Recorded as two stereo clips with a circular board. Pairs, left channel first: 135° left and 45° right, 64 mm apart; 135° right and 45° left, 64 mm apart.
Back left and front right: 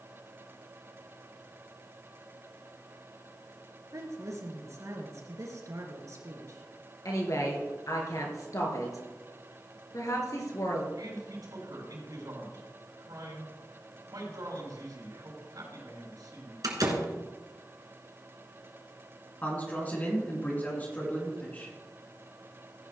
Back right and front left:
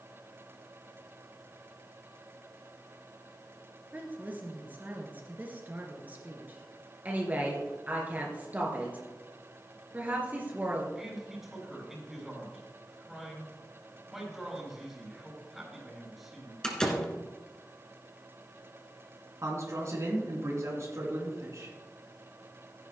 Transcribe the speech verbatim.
Friends listened in silence to this startling speech. Anyway, I can't stop it. Perhaps he swore. And he took her in his arms, crying, "My darling Zizi, how happy I am to see you." Hans draws it in and brings out a struggling fish.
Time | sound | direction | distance
3.9 | a woman speaking | 15° right | 3.5 m
7.0 | a woman speaking | 110° left | 3.5 m
10.9 | a man speaking | 40° right | 4.5 m
16.6 | a door slam | 55° right | 1.8 m
19.4 | a man speaking | 75° left | 3 m